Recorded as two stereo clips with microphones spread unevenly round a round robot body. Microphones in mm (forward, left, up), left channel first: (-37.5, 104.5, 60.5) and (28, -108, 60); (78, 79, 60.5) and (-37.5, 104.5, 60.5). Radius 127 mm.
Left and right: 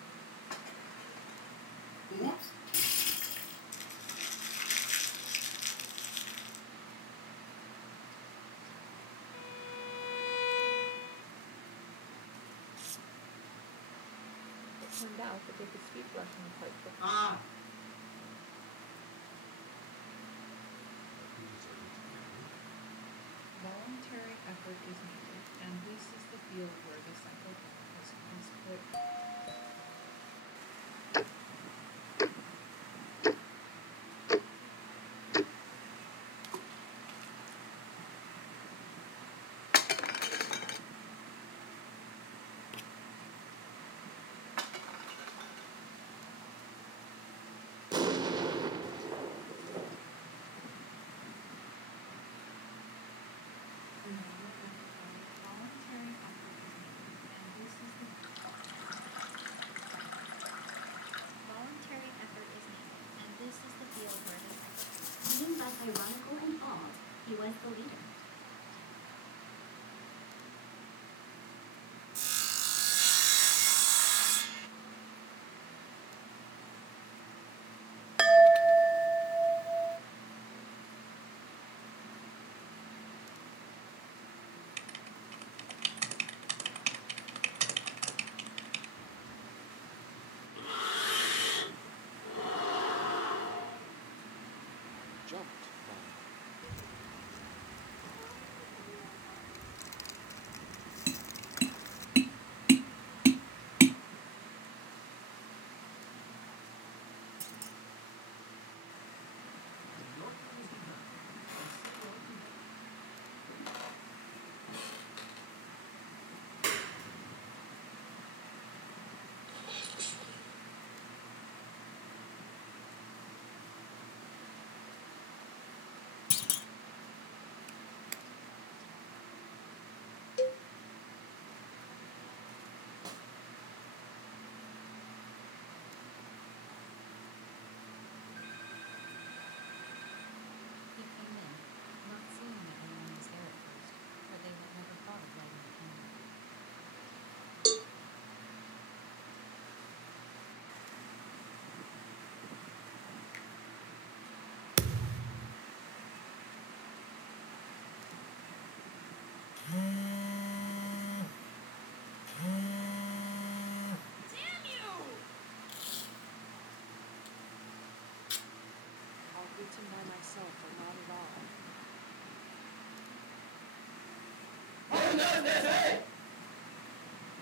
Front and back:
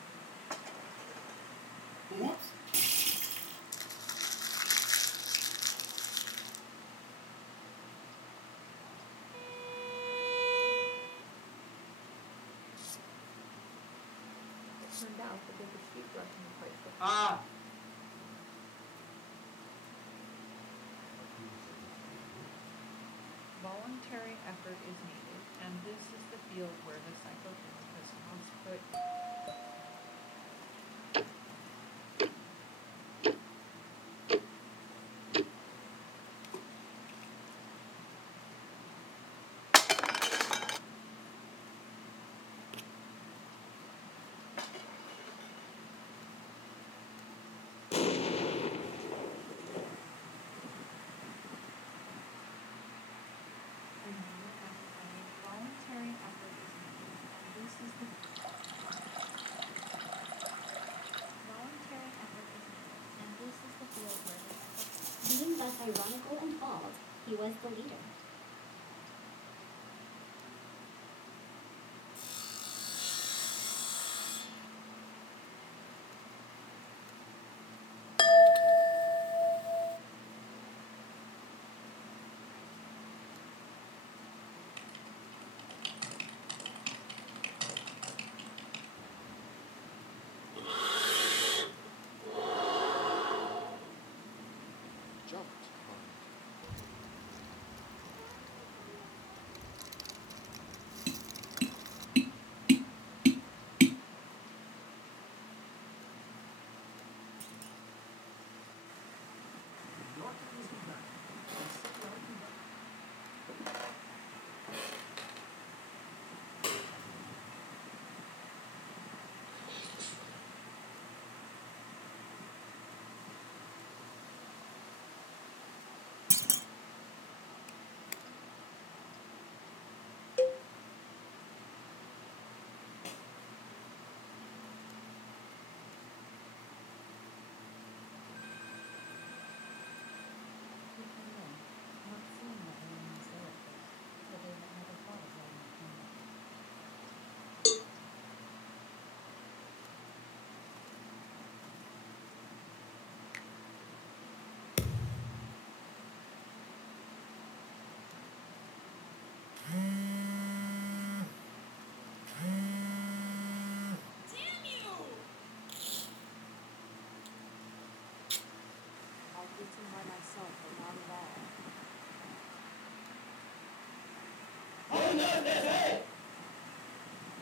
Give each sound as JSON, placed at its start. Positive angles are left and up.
{"t": 0.5, "sound": "breaking glass", "azimuth_deg": 100, "distance_m": 7.5}
{"t": 2.1, "sound": "breaking glass", "azimuth_deg": 140, "distance_m": 3.0}
{"t": 3.7, "sound": "crumpling", "azimuth_deg": 50, "distance_m": 1.9}
{"t": 9.3, "sound": "a violin", "azimuth_deg": 135, "distance_m": 0.6}
{"t": 12.8, "sound": "tearing paper", "azimuth_deg": -35, "distance_m": 0.9}
{"t": 14.8, "sound": "a woman speaking", "azimuth_deg": -130, "distance_m": 1.8}
{"t": 17.0, "sound": "a scream", "azimuth_deg": 75, "distance_m": 2.5}
{"t": 21.1, "sound": "a man speaking", "azimuth_deg": -85, "distance_m": 3.5}
{"t": 23.6, "sound": "a woman speaking", "azimuth_deg": 65, "distance_m": 2.5}
{"t": 28.9, "sound": "a doorbell", "azimuth_deg": 135, "distance_m": 3.0}
{"t": 31.1, "sound": "ticking", "azimuth_deg": 180, "distance_m": 0.5}
{"t": 36.4, "sound": "a splash", "azimuth_deg": -40, "distance_m": 0.9}
{"t": 39.7, "sound": "breaking glass", "azimuth_deg": 75, "distance_m": 0.7}
{"t": 42.7, "sound": "writing", "azimuth_deg": 160, "distance_m": 0.8}
{"t": 44.6, "sound": "breaking glass", "azimuth_deg": -65, "distance_m": 3.5}
{"t": 47.9, "sound": "an explosion", "azimuth_deg": -5, "distance_m": 1.1}
{"t": 54.0, "sound": "a woman speaking", "azimuth_deg": -100, "distance_m": 2.5}
{"t": 55.4, "sound": "a woman speaking", "azimuth_deg": 100, "distance_m": 5.5}
{"t": 58.2, "sound": "a running tap", "azimuth_deg": 130, "distance_m": 1.7}
{"t": 61.4, "sound": "a woman speaking", "azimuth_deg": -100, "distance_m": 2.0}
{"t": 63.9, "sound": "running footsteps", "azimuth_deg": 140, "distance_m": 2.5}
{"t": 65.2, "sound": "a woman speaking", "azimuth_deg": 125, "distance_m": 6.0}
{"t": 72.2, "sound": "sawing", "azimuth_deg": -70, "distance_m": 0.5}
{"t": 78.2, "sound": "a chime", "azimuth_deg": 10, "distance_m": 0.6}
{"t": 84.8, "sound": "writing", "azimuth_deg": -135, "distance_m": 1.9}
{"t": 89.0, "sound": "breathing", "azimuth_deg": 125, "distance_m": 6.5}
{"t": 95.3, "sound": "a man speaking", "azimuth_deg": -25, "distance_m": 1.0}
{"t": 96.6, "sound": "a child speaking", "azimuth_deg": 170, "distance_m": 0.6}
{"t": 101.1, "sound": "tapping", "azimuth_deg": -155, "distance_m": 0.6}
{"t": 107.4, "sound": "a clunk", "azimuth_deg": -150, "distance_m": 0.8}
{"t": 109.9, "sound": "a man speaking", "azimuth_deg": 100, "distance_m": 6.0}
{"t": 111.5, "sound": "footsteps", "azimuth_deg": 120, "distance_m": 4.0}
{"t": 116.6, "sound": "a clap", "azimuth_deg": -50, "distance_m": 1.5}
{"t": 119.5, "sound": "a sneeze", "azimuth_deg": -135, "distance_m": 2.0}
{"t": 126.3, "sound": "a clunk", "azimuth_deg": 100, "distance_m": 0.7}
{"t": 127.7, "sound": "a camera shutter", "azimuth_deg": -15, "distance_m": 0.8}
{"t": 130.4, "sound": "a cowbell", "azimuth_deg": 65, "distance_m": 1.0}
{"t": 133.1, "sound": "a snare drum", "azimuth_deg": 0, "distance_m": 1.2}
{"t": 138.3, "sound": "a phone ringing", "azimuth_deg": -25, "distance_m": 5.0}
{"t": 141.0, "sound": "a woman speaking", "azimuth_deg": -75, "distance_m": 2.0}
{"t": 147.7, "sound": "a cowbell", "azimuth_deg": -5, "distance_m": 0.5}
{"t": 153.3, "sound": "a finger snap", "azimuth_deg": 75, "distance_m": 2.0}
{"t": 154.8, "sound": "a thud", "azimuth_deg": -45, "distance_m": 0.6}
{"t": 159.6, "sound": "a phone buzzing", "azimuth_deg": 170, "distance_m": 0.7}
{"t": 164.3, "sound": "a shout", "azimuth_deg": 10, "distance_m": 3.0}
{"t": 165.7, "sound": "tape being pulled", "azimuth_deg": 135, "distance_m": 2.0}
{"t": 169.3, "sound": "a woman speaking", "azimuth_deg": -75, "distance_m": 1.2}
{"t": 174.9, "sound": "a shout", "azimuth_deg": -30, "distance_m": 3.0}